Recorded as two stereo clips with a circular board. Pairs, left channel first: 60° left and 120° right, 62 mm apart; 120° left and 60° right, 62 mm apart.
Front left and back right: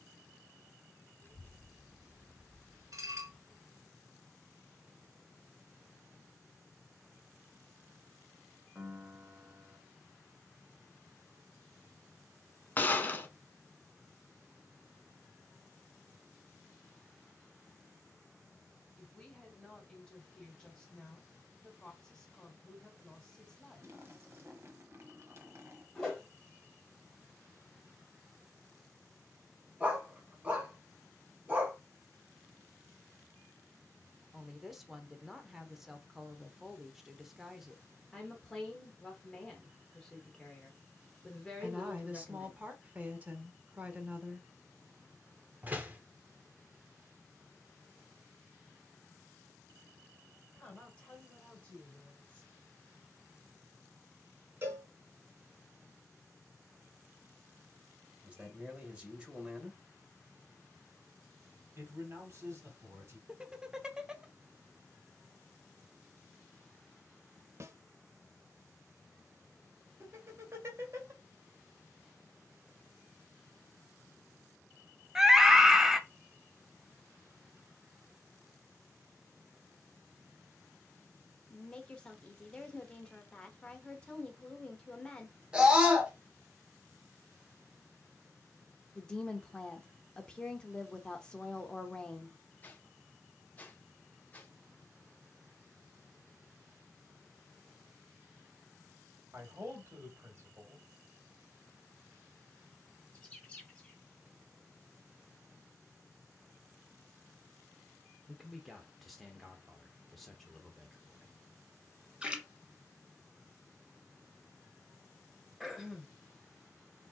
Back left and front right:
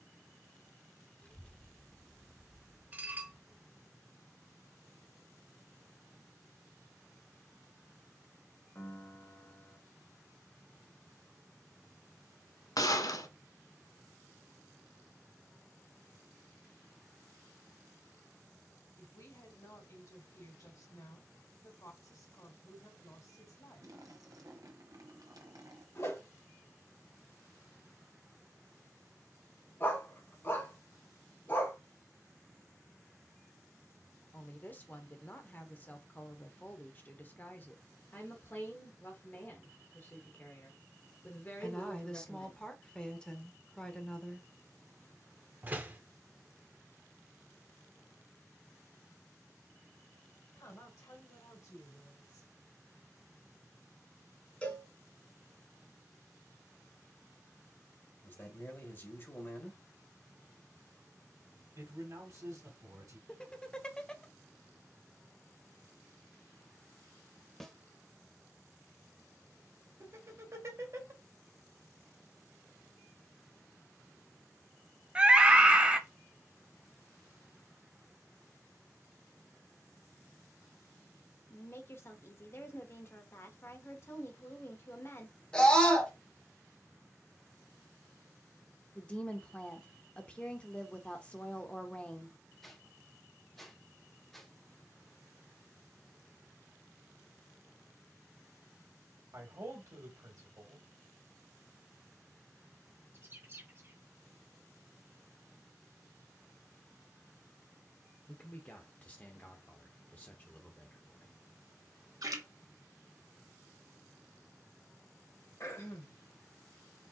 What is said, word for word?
If we had not interfered just now, the fox's cub would have lost its life. Only this one did not have the self-colorable foliage to disguise it. I'm a plain, rough man, pursued the carrier, with very And I, the small park phaeton, cried another. Come, I'll tell you what I'll do, boys. Was that merely his usual manner? It renounces authority. Make yourself easy. There is no danger of that, for I heard Tilney hallooing to a man. The demon plant, appearing to live without soil or rain. I hold to the principle. Who can we got to stand godfather to such a little beggar boy?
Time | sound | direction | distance
1.2 | a child speaking | 60° left | 0.6 m
2.9 | dishes clattering | 115° right | 0.9 m
8.8 | a piano | 170° left | 1.0 m
12.8 | a gunshot | 120° left | 0.7 m
19.0 | a woman speaking | 140° left | 2.5 m
23.8 | a splash | 75° right | 1.2 m
25.9 | a whoosh | 140° left | 2.5 m
29.8 | a dog barking | 170° left | 1.7 m
34.3 | a woman speaking | 155° left | 1.0 m
38.1 | a woman speaking | 135° left | 1.2 m
41.6 | a woman speaking | 170° right | 1.2 m
45.6 | a door slam | 85° right | 0.7 m
50.5 | a woman speaking | 125° left | 2.5 m
54.6 | a cowbell | 175° right | 1.5 m
58.2 | a man speaking | 165° left | 2.5 m
61.8 | a man speaking | 80° right | 2.5 m
63.3 | laughter | straight behind | 0.8 m
67.6 | a snare drum | 160° right | 0.8 m
70.0 | laughter | 85° right | 1.7 m
75.2 | a scream | 55° right | 0.8 m
81.5 | a woman speaking | 125° left | 1.1 m
85.5 | a scream | straight behind | 1.5 m
89.0 | a woman speaking | 95° left | 0.8 m
92.6 | a whoosh | 30° left | 0.9 m
99.3 | a man speaking | 80° right | 2.0 m
103.1 | a bird | 10° right | 1.4 m
108.3 | a man speaking | 150° left | 0.9 m
112.2 | a splash | 45° right | 1.1 m
115.6 | throat clearing | 155° left | 1.4 m